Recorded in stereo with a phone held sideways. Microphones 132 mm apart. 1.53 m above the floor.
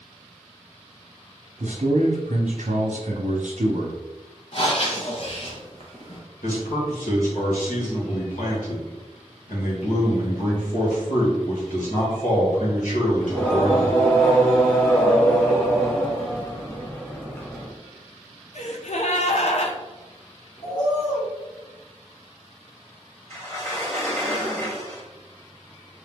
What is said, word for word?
The story of Prince Charles Edward Stuart. His purposes are seasonably planted, and they bloom and bring forth fruit which does not fall prematurely to the ground.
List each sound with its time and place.
1.6 s a man speaking: 80° right, 0.9 m
4.5 s breathing: 50° left (ahead or behind), 1.0 m
6.4 s a man speaking: 90° left, 1.9 m
13.2 s singing: 15° left (ahead or behind), 1.8 m
18.6 s a gasp: 60° left (ahead or behind), 0.6 m
20.6 s a bird: 90° left, 2 m
23.3 s a sliding door: 25° left (ahead or behind), 2.0 m